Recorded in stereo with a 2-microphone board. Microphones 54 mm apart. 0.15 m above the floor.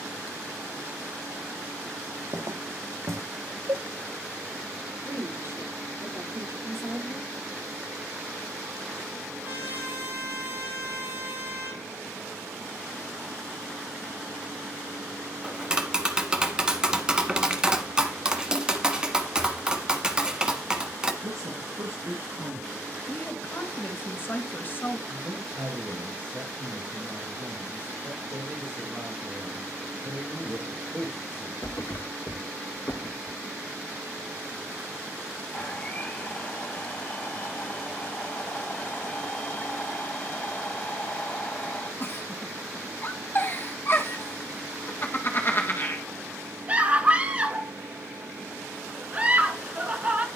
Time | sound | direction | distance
2.3 | footsteps | 70° right (ahead or behind) | 1.8 m
3.7 | a cowbell | 65° right (ahead or behind) | 1.1 m
5.0 | a woman speaking | 55° right (ahead or behind) | 4 m
9.4 | a trumpet | 40° right (ahead or behind) | 5 m
15.4 | tapping | 15° right (ahead or behind) | 1.3 m
21.2 | a woman speaking | 65° right (ahead or behind) | 3 m
23.1 | a woman speaking | 45° left (ahead or behind) | 1.7 m
25.1 | a man speaking | 35° right (ahead or behind) | 4.5 m
31.6 | a thud | 55° left (ahead or behind) | 0.8 m
35.5 | a blender | 30° left (ahead or behind) | 4 m
42.0 | a giggle | 40° left (ahead or behind) | 1.9 m
46.7 | a scream | 25° right (ahead or behind) | 1.5 m